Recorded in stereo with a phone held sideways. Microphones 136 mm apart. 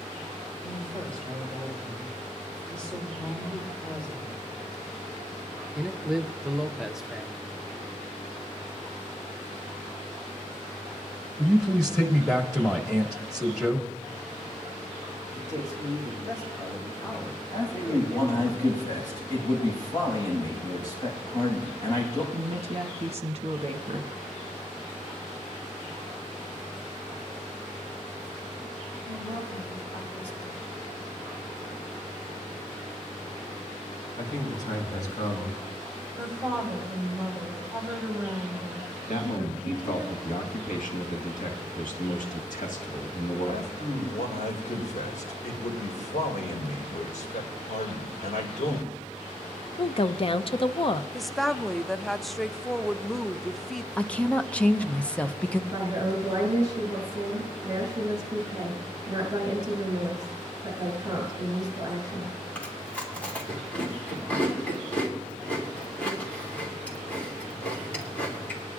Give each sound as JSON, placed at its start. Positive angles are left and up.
{"t": 0.6, "sound": "a woman speaking", "side_deg": 10, "distance_m": 3.5}
{"t": 5.8, "sound": "a man speaking", "side_deg": -5, "distance_m": 0.6}
{"t": 11.4, "sound": "a man speaking", "side_deg": 0, "distance_m": 1.0}
{"t": 15.3, "sound": "a man speaking", "side_deg": 25, "distance_m": 3.5}
{"t": 17.5, "sound": "a man speaking", "side_deg": 30, "distance_m": 6.0}
{"t": 22.3, "sound": "a woman speaking", "side_deg": -50, "distance_m": 1.0}
{"t": 29.1, "sound": "a woman speaking", "side_deg": 10, "distance_m": 5.0}
{"t": 34.2, "sound": "a man speaking", "side_deg": 30, "distance_m": 4.0}
{"t": 36.2, "sound": "a woman speaking", "side_deg": -10, "distance_m": 5.0}
{"t": 39.1, "sound": "a man speaking", "side_deg": 70, "distance_m": 1.8}
{"t": 43.5, "sound": "a man speaking", "side_deg": 65, "distance_m": 3.5}
{"t": 49.8, "sound": "a woman speaking", "side_deg": 40, "distance_m": 0.5}
{"t": 51.1, "sound": "a woman speaking", "side_deg": 0, "distance_m": 0.5}
{"t": 54.0, "sound": "a woman speaking", "side_deg": 10, "distance_m": 0.6}
{"t": 55.7, "sound": "a woman speaking", "side_deg": -30, "distance_m": 6.5}
{"t": 62.5, "sound": "chewing", "side_deg": 10, "distance_m": 2.5}